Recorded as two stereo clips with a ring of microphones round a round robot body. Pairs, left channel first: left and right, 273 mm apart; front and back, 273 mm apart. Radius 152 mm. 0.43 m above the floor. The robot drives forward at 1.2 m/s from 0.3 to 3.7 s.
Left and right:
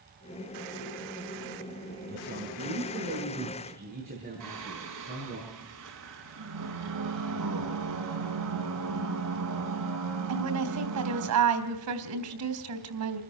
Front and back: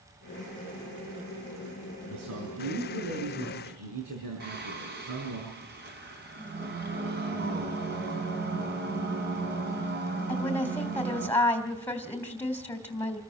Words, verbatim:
And when I think that it was I who first introduced her to my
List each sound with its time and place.
2.1 s a man speaking: 145° right, 4 m; by 5.4 s 155° right, 6 m
4.4 s singing: 125° right, 4 m
10.3 s a woman speaking: 85° right, 3 m